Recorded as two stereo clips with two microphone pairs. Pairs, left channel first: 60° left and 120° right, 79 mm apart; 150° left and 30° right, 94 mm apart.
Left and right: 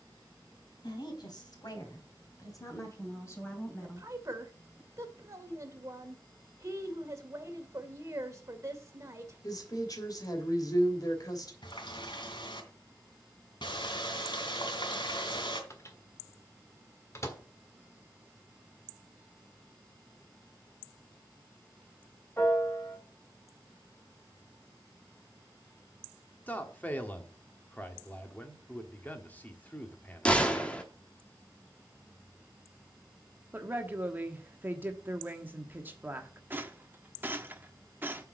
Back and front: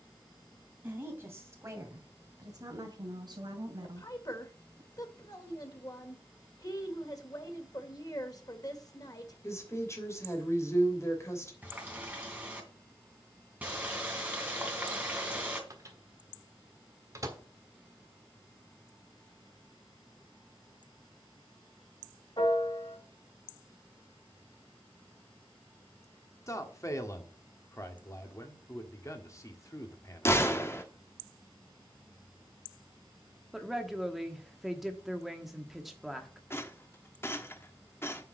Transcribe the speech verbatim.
And it ain't just square, but it's not my funeral, so I won't meddle. Piper, the brilliant one, he who has waited for years for this night. His features had resumed their custom. Stop, Phelan, cried Gladwin, who had begun to see through the panic. But regularly they dipped their wings in pitch black.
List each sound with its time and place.
0.8 s a woman speaking: 35° left, 3 m; by 4.8 s 10° right, 3 m
3.8 s a woman speaking: 170° right, 1.8 m
9.4 s a woman speaking: 90° left, 3 m
11.6 s a running tap: 40° left, 3 m
15.7 s a microwave: 15° left, 1.5 m
22.4 s a piano: 120° left, 3 m
26.5 s a man speaking: 120° left, 1.6 m
30.2 s a gunshot: 125° left, 1.3 m
33.5 s a woman speaking: 115° right, 1.1 m
36.5 s a rattle: 165° right, 0.9 m